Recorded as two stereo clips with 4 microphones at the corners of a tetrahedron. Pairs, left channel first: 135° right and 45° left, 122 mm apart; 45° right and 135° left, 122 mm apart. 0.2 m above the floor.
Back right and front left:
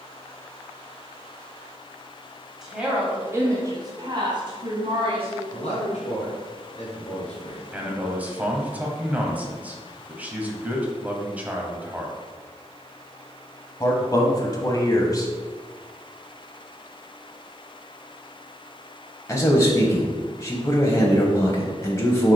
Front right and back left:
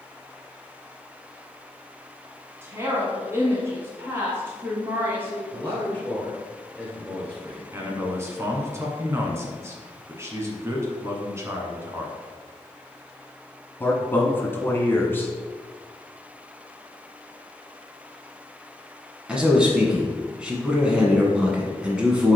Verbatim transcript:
Terrible images passed through Marius' laboratory and poetry. Annabelle is fond of talking nonsense, but she is a good, loving child at heart. Heart bum for twenty years. As I was speaking, she put her hand in her pocket and drew forth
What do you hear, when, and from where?
2.6 s a woman speaking: 120° left, 1.6 m; by 5.4 s 65° left, 2.5 m
5.5 s a man speaking: 145° right, 2 m
7.7 s a man speaking: 105° left, 1.3 m
13.8 s a man speaking: 105° right, 1.3 m
19.3 s a man speaking: 155° right, 1.1 m